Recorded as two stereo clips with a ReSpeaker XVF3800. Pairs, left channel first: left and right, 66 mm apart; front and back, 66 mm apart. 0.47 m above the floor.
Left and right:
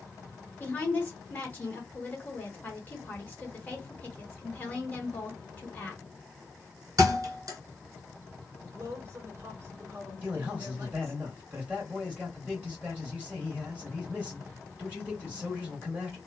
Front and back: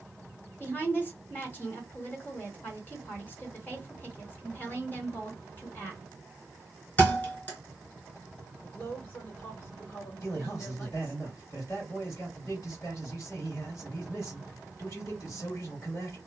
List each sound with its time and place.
0.6 s a woman speaking: 35° left, 1.3 m
7.0 s a thud: 60° right, 1.7 m
8.6 s a man speaking: 55° right, 2 m
10.2 s a man speaking: 25° right, 2 m